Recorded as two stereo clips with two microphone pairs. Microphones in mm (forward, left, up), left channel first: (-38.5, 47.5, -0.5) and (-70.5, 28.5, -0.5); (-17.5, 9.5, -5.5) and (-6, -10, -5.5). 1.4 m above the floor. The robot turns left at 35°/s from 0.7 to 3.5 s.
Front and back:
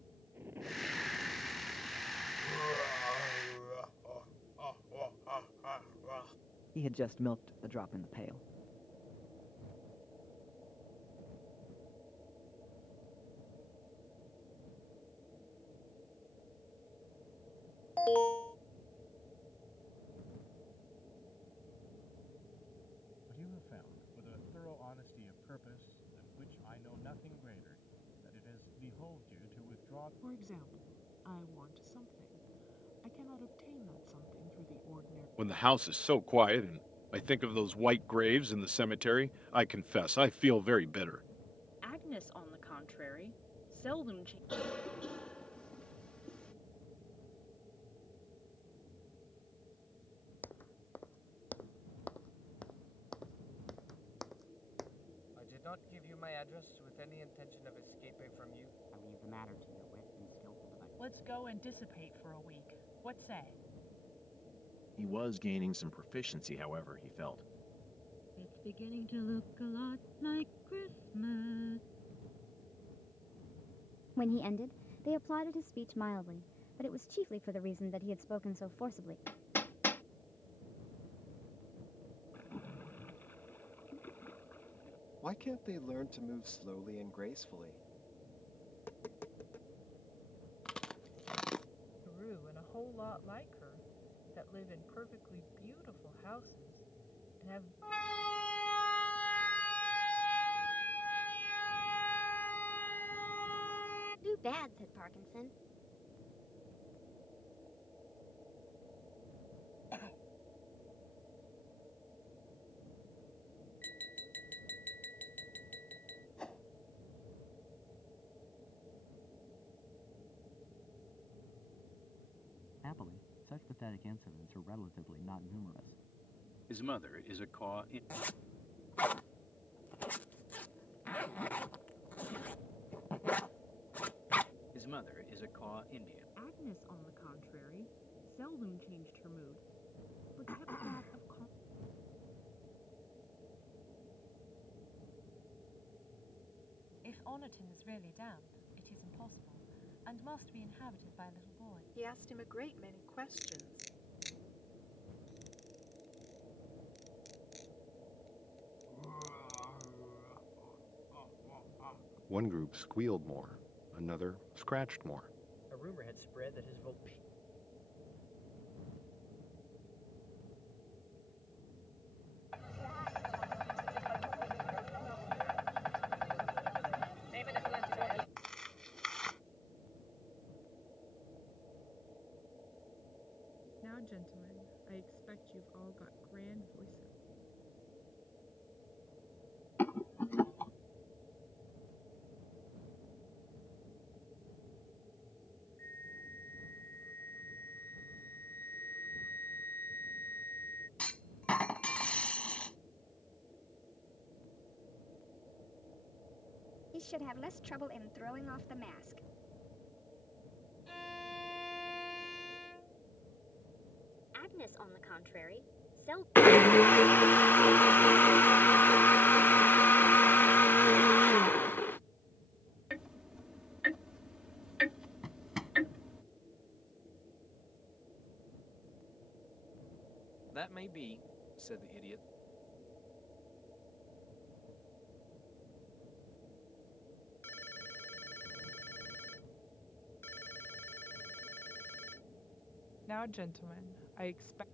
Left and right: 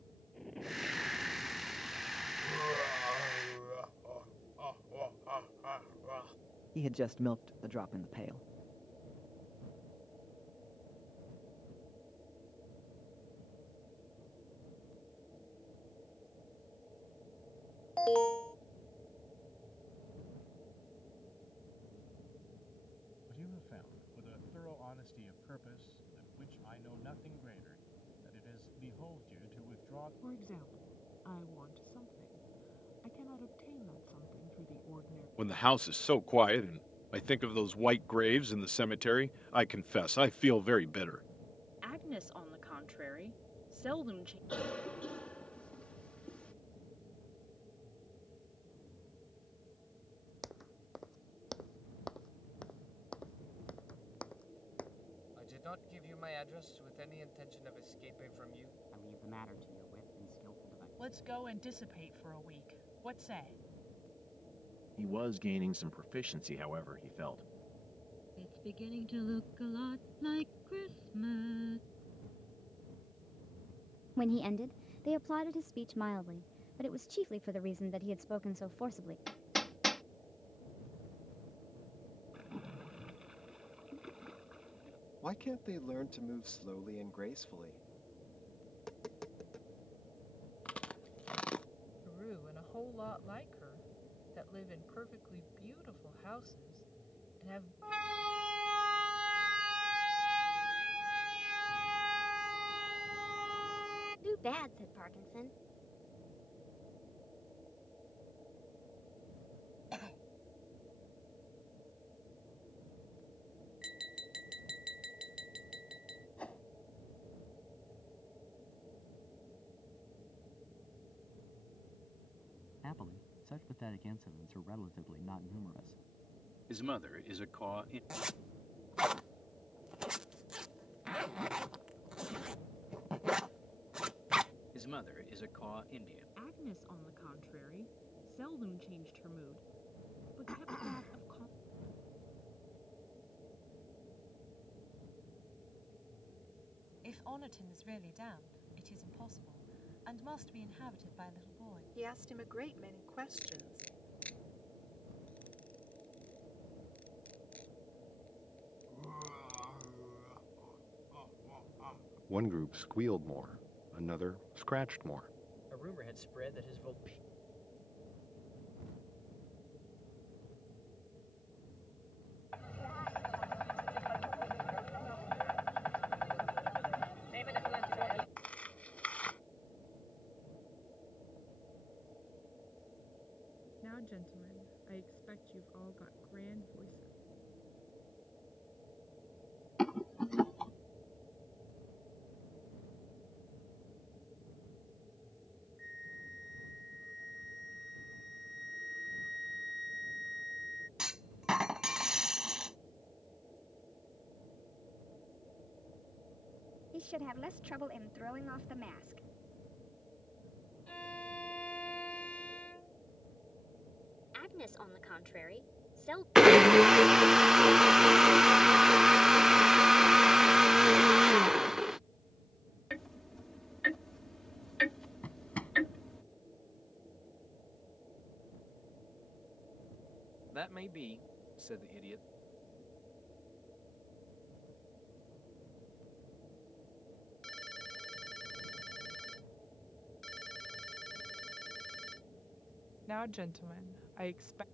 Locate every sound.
0.3 s an explosion: 160° right; by 3.4 s 105° left
2.4 s laughter: straight ahead; by 6.4 s 40° right
6.8 s a man speaking: 10° right
18.0 s an alarm: 80° left
23.3 s a man speaking: 60° left
30.2 s a woman speaking: 120° left
35.4 s a man speaking: 155° left
41.8 s a woman speaking: 20° right
44.5 s a cough: 95° left
50.4 s footsteps: 30° left; by 55.0 s 125° left
55.4 s a man speaking: straight ahead
58.9 s a man speaking: 75° left
61.0 s a woman speaking: 5° right
65.0 s a man speaking: 45° right
68.4 s singing: 5° left
74.2 s a woman speaking: 30° left
79.3 s hammering: 35° left
82.3 s a splash: straight ahead
85.2 s a man speaking: 85° left
88.8 s tapping: 50° left
90.7 s chewing: 100° left
92.0 s a woman speaking: 55° left
97.8 s a siren: 30° right; by 104.1 s straight ahead
104.2 s a woman speaking: 95° left
109.9 s a cough: 5° left
113.8 s tapping: 10° right
116.4 s a whoosh: 95° left
122.8 s a man speaking: 70° left
126.7 s a man speaking: 15° right
128.1 s a zipper: 10° right
134.7 s a man speaking: 60° left
136.4 s a woman speaking: 35° left
140.5 s throat clearing: 60° left
147.0 s a woman speaking: 10° right
151.9 s a woman speaking: 20° right
153.4 s cutlery clinking: 120° left
158.9 s laughter: 5° left
162.3 s a man speaking: 90° right
165.7 s a man speaking: 55° left
167.1 s whispering: 20° right
172.5 s tapping: 110° left
178.4 s tearing paper: 105° left
183.8 s a woman speaking: 95° left
189.8 s a rattle: 55° left
195.8 s a flute: 35° left
201.0 s a clunk: 15° right
206.9 s a woman speaking: 45° right
210.9 s a violin: 120° left
214.3 s a woman speaking: 65° left
216.3 s a blender: 5° left
222.9 s ticking: 170° left
225.2 s a drawer: 130° left
230.5 s a man speaking: 35° right
237.4 s a ringtone: 40° left
243.1 s a woman speaking: 20° right